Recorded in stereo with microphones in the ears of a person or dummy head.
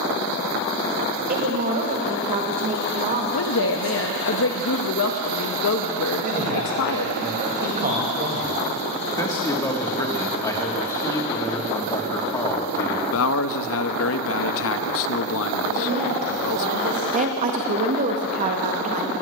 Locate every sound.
1.3 s a woman speaking: 40° right (ahead or behind), 1.8 m
3.3 s a woman speaking: 65° left (ahead or behind), 0.6 m
6.2 s a man speaking: 40° right (ahead or behind), 2.5 m
9.2 s a man speaking: 20° left (ahead or behind), 1.3 m
13.1 s a man speaking: 75° left (ahead or behind), 0.5 m
15.7 s a woman speaking: 50° right (ahead or behind), 2.5 m
17.1 s a woman speaking: 35° right (ahead or behind), 0.9 m